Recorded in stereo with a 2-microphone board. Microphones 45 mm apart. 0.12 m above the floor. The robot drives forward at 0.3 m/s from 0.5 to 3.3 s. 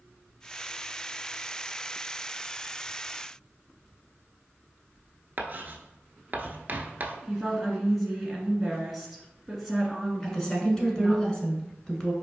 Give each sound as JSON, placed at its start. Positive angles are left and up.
{"t": 5.4, "sound": "writing", "side_deg": -40, "distance_m": 0.5}
{"t": 7.3, "sound": "a woman speaking", "side_deg": 0, "distance_m": 1.2}
{"t": 10.2, "sound": "a woman speaking", "side_deg": 20, "distance_m": 1.1}